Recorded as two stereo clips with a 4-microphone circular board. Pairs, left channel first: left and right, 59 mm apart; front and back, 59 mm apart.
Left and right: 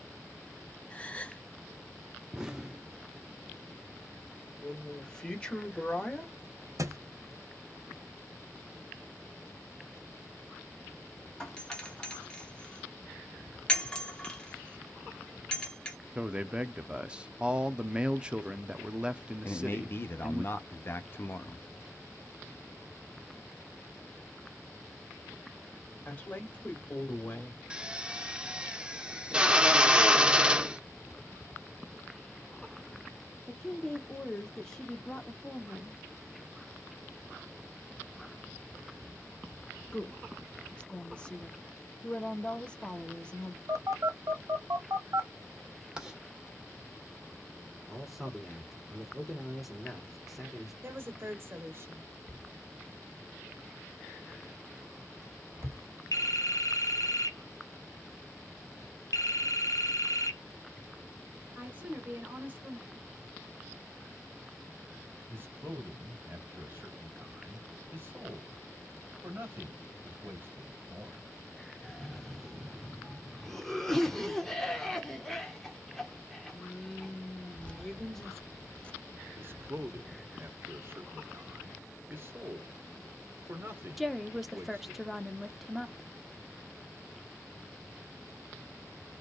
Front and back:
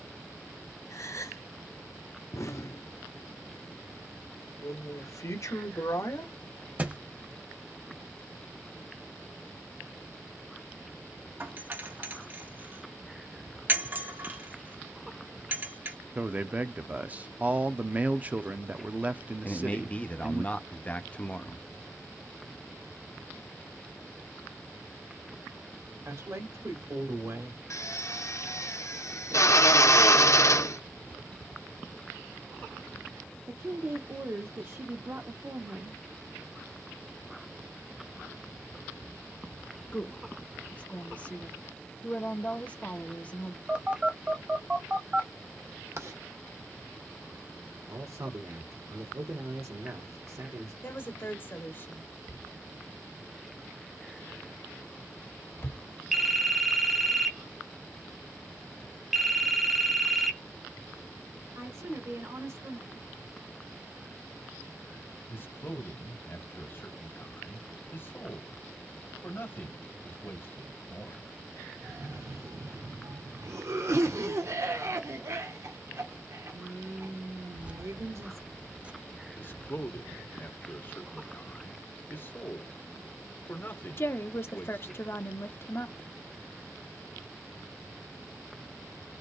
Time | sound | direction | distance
0.9 | a gasp | 25° left | 0.7 m
2.3 | an explosion | 15° right | 0.5 m
4.6 | a man speaking | 15° left | 1.7 m
6.8 | a thud | 115° right | 0.8 m
11.4 | a doorbell | 155° left | 2.0 m
16.1 | a man speaking | 145° right | 0.7 m
19.4 | a man speaking | 60° left | 0.8 m
26.1 | a woman speaking | 145° left | 1.9 m
27.7 | a drill | 20° right | 0.6 m
33.5 | a woman speaking | 160° left | 0.9 m
39.9 | a woman speaking | 35° left | 1.1 m
43.7 | a phone buzzing | 110° right | 1.2 m
46.0 | writing | 165° right | 2.0 m
47.9 | a man speaking | 175° right | 1.9 m
50.8 | a woman speaking | 50° right | 2.0 m
52.3 | a thud | 50° right | 2 m
56.1 | a phone ringing | 90° left | 1.2 m
61.5 | a woman speaking | 150° right | 2 m
65.3 | a man speaking | 45° right | 2.5 m
71.8 | a cough | 170° left | 1.0 m
77.6 | keys jangling | 140° left | 0.6 m
79.3 | a man speaking | 50° right | 1.3 m
84.0 | a woman speaking | 5° right | 0.9 m